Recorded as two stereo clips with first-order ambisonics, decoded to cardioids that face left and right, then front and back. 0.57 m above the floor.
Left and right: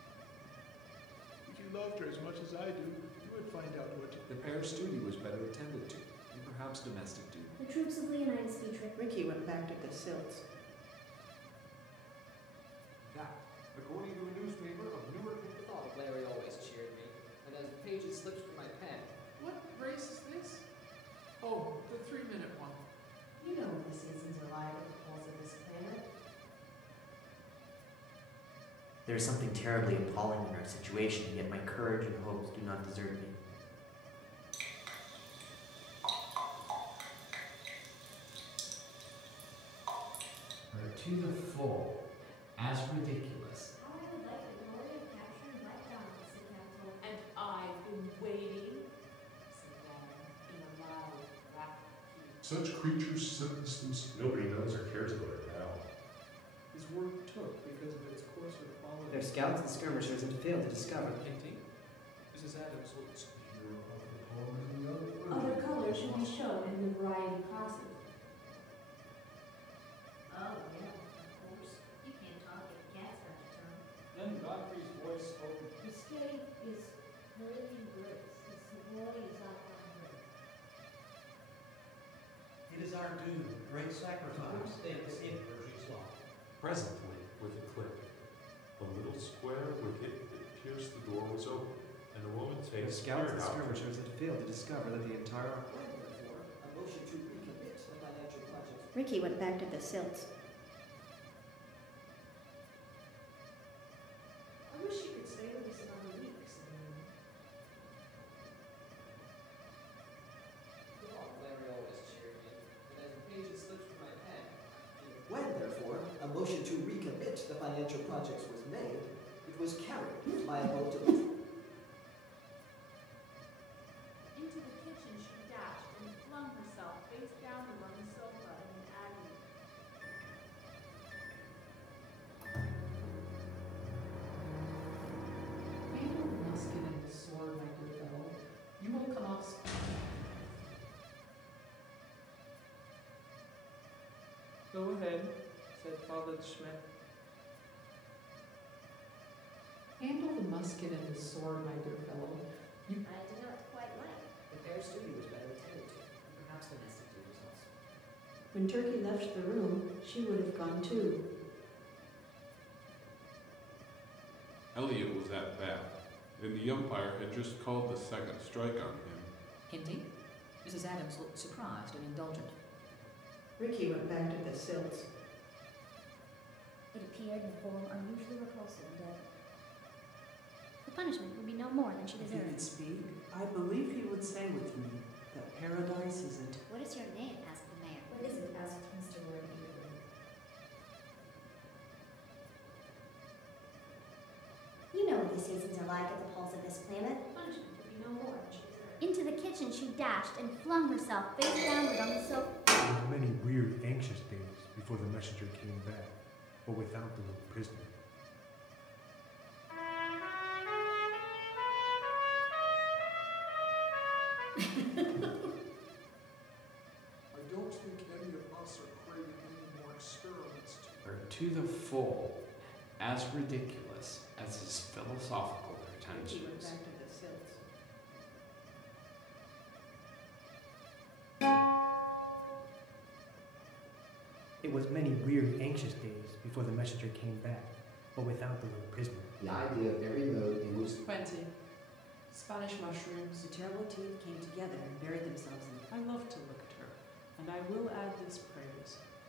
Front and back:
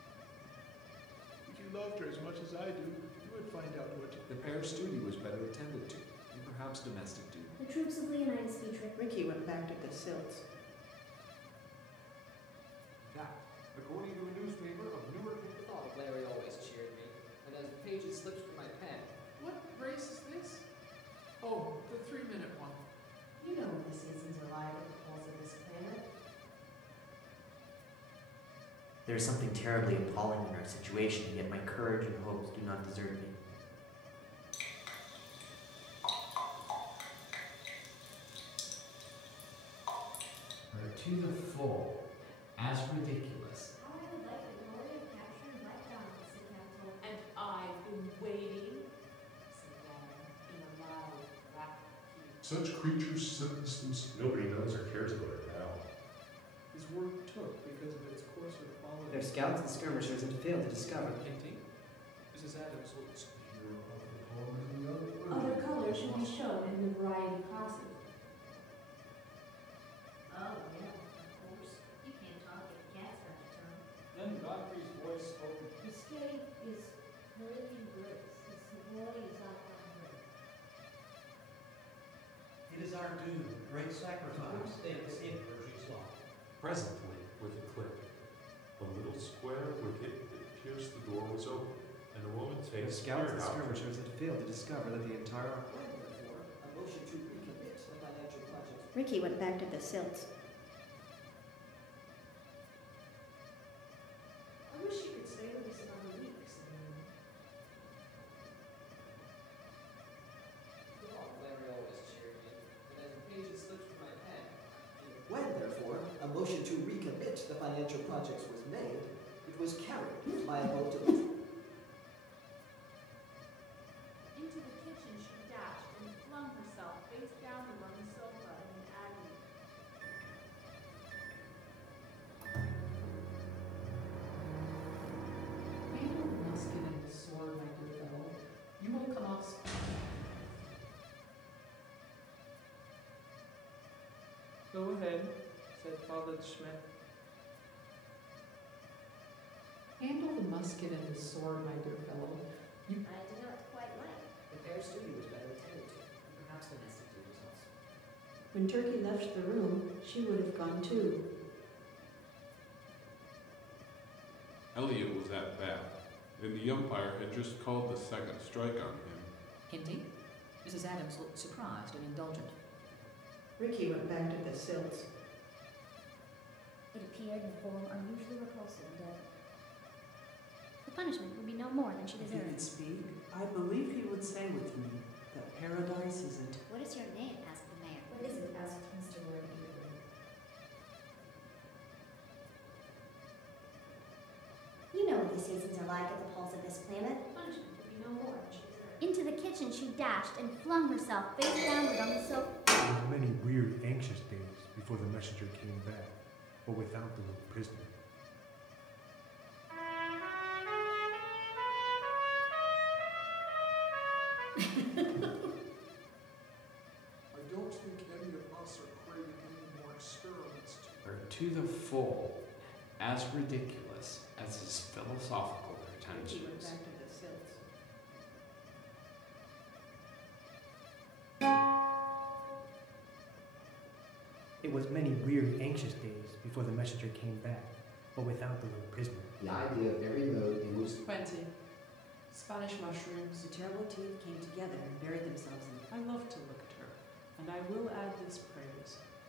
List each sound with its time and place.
1.5 s a man speaking: 75° left, 0.9 m
4.3 s a man speaking: 45° right, 0.8 m
7.6 s a woman speaking: 65° right, 1.0 m
9.0 s a woman speaking: 40° right, 1.0 m
13.0 s a man speaking: 145° right, 1.1 m
15.6 s a man speaking: 45° left, 1.2 m
19.4 s a woman speaking: 85° right, 1.3 m
23.4 s a woman speaking: 140° left, 3.5 m
29.1 s a man speaking: 35° left, 1.0 m
34.5 s dripping: 40° right, 1.3 m
40.7 s a man speaking: 25° right, 3 m
43.8 s a woman speaking: 100° left, 3.5 m
47.0 s a woman speaking: 65° left, 1.4 m
52.4 s a man speaking: 75° right, 2.0 m
54.1 s a man speaking: 145° right, 1.4 m
56.7 s a man speaking: 105° right, 1.0 m
59.1 s a man speaking: 60° left, 1.2 m
61.2 s a woman speaking: 120° left, 1.1 m
63.4 s a man speaking: 105° left, 3 m
65.3 s a woman speaking: 110° left, 3.5 m
70.3 s a woman speaking: 95° left, 3.5 m
74.1 s a man speaking: 60° right, 1.4 m
75.8 s a man speaking: 130° left, 3.5 m
82.7 s a man speaking: 75° left, 2 m
84.3 s a man speaking: 140° right, 1.9 m
86.6 s a man speaking: 105° left, 1.3 m
92.8 s a man speaking: 115° right, 1.1 m
95.7 s a man speaking: 105° right, 1.2 m
99.0 s a woman speaking: 15° right, 0.7 m
104.7 s a woman speaking: 45° right, 1.4 m
111.0 s a man speaking: 30° right, 2 m
115.3 s a man speaking: 175° right, 1.4 m
120.3 s a whoosh: 70° right, 0.5 m
124.4 s a woman speaking: 110° left, 1.3 m
130.0 s a microwave: 175° left, 0.6 m
135.9 s a woman speaking: 30° right, 3 m
139.6 s an explosion: 75° left, 1.4 m
144.7 s a woman speaking: 145° right, 0.7 m
150.0 s a woman speaking: 165° right, 1.4 m
153.1 s a woman speaking: 60° right, 1.2 m
154.5 s a man speaking: 115° right, 2.0 m
158.5 s a woman speaking: 170° right, 1.5 m
164.8 s a man speaking: 15° right, 0.8 m
169.7 s a woman speaking: straight behind, 0.7 m
173.6 s a woman speaking: 160° left, 2 m
176.9 s a woman speaking: 80° right, 0.7 m
180.9 s a woman speaking: 100° right, 0.6 m
182.2 s a woman speaking: 25° right, 1.1 m
186.7 s a woman speaking: 15° right, 0.8 m
188.1 s a woman speaking: 110° left, 2.5 m
194.9 s a woman speaking: 125° left, 1.4 m
197.2 s a woman speaking: 90° right, 2 m
199.0 s a woman speaking: 145° right, 0.6 m
201.4 s a clunk: 80° right, 2.5 m
202.8 s a man speaking: 165° left, 0.7 m
209.7 s a trumpet: 130° left, 2.0 m
214.6 s a giggle: 155° right, 0.8 m
217.3 s a woman speaking: 120° left, 1.0 m
221.1 s a man speaking: 10° right, 0.9 m
226.1 s a woman speaking: 90° left, 1.2 m
231.4 s a guitar: 115° left, 2.5 m
234.6 s a man speaking: 130° right, 0.6 m
239.4 s a man speaking: 25° right, 1.3 m
241.1 s a woman speaking: 95° right, 1.0 m
243.4 s a woman speaking: 35° left, 1.0 m
245.9 s a woman speaking: 90° left, 0.6 m